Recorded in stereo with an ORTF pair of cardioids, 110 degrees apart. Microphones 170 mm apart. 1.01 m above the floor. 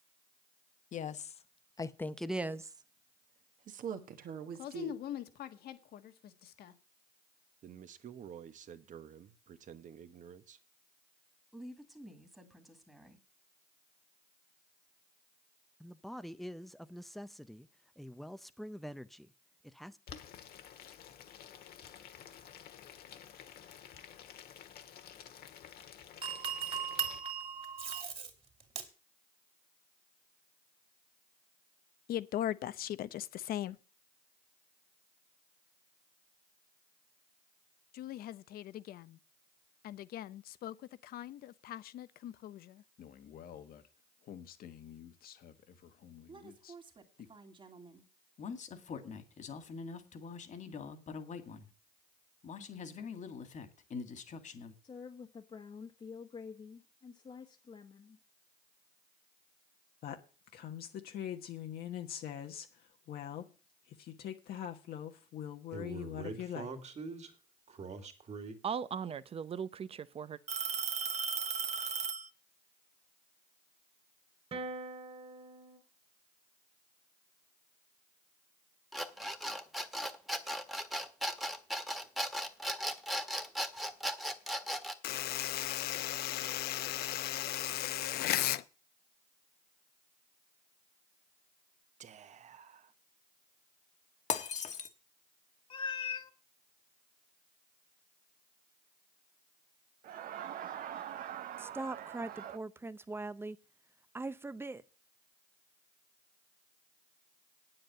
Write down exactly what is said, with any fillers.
Yes, I think it is. His look at her was Closing deep. the Woman's Party headquarters was discussed. Then Miss Gilroy, said Durham, pretending ignorance. Leave it to me, said Princess Mary. And the body is, of necessity, a wellspring of energy. It has... He adored Bathsheba just the same. Julie hesitated again, and again spoke with a kind of passionate composure. Knowing well that home-staying youths have ever homely Let wits. Let us horsewhip the he... fine gentleman. Once a fortnight is often enough to wash any dog but a white one. Washing has very little effect in the destruction of... Serve with a browned veal gravy and sliced lemon. But comes the trades union and says, well, if you take the half loaf, we'll worry you out of your life. Foxes, cross grapes. All honor to the little creature for her. Stop, cried the poor prince wildly. I forbid.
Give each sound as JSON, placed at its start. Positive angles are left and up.
{"t": 0.9, "sound": "a woman speaking", "azimuth_deg": 50, "distance_m": 1.2}
{"t": 4.5, "sound": "a woman speaking", "azimuth_deg": 70, "distance_m": 1.6}
{"t": 7.6, "sound": "a man speaking", "azimuth_deg": -50, "distance_m": 1.1}
{"t": 11.5, "sound": "a woman speaking", "azimuth_deg": -5, "distance_m": 1.9}
{"t": 15.8, "sound": "a man speaking", "azimuth_deg": 0, "distance_m": 0.5}
{"t": 20.1, "sound": "boiling", "azimuth_deg": 70, "distance_m": 1.4}
{"t": 26.2, "sound": "a doorbell", "azimuth_deg": -35, "distance_m": 2.5}
{"t": 27.8, "sound": "tape being pulled", "azimuth_deg": -40, "distance_m": 2.5}
{"t": 32.1, "sound": "a woman speaking", "azimuth_deg": 65, "distance_m": 0.8}
{"t": 37.9, "sound": "a woman speaking", "azimuth_deg": 65, "distance_m": 0.7}
{"t": 43.0, "sound": "a man speaking", "azimuth_deg": 65, "distance_m": 1.5}
{"t": 46.3, "sound": "a woman speaking", "azimuth_deg": -30, "distance_m": 2.5}
{"t": 48.4, "sound": "a man speaking", "azimuth_deg": 45, "distance_m": 2.0}
{"t": 54.8, "sound": "a woman speaking", "azimuth_deg": 35, "distance_m": 1.3}
{"t": 60.0, "sound": "a woman speaking", "azimuth_deg": 70, "distance_m": 1.3}
{"t": 65.7, "sound": "a man speaking", "azimuth_deg": -45, "distance_m": 2.5}
{"t": 68.6, "sound": "a woman speaking", "azimuth_deg": -35, "distance_m": 0.6}
{"t": 70.5, "sound": "a phone ringing", "azimuth_deg": -40, "distance_m": 0.8}
{"t": 74.5, "sound": "a guitar", "azimuth_deg": -35, "distance_m": 2.5}
{"t": 78.9, "sound": "an alarm clock", "azimuth_deg": 0, "distance_m": 1.4}
{"t": 85.0, "sound": "a buzzer", "azimuth_deg": 70, "distance_m": 0.6}
{"t": 92.0, "sound": "whispering", "azimuth_deg": -45, "distance_m": 0.9}
{"t": 94.3, "sound": "breaking glass", "azimuth_deg": 45, "distance_m": 1.3}
{"t": 95.7, "sound": "a cat meowing", "azimuth_deg": 30, "distance_m": 1.4}
{"t": 100.0, "sound": "laughter", "azimuth_deg": -55, "distance_m": 0.7}
{"t": 101.6, "sound": "a woman speaking", "azimuth_deg": -15, "distance_m": 0.7}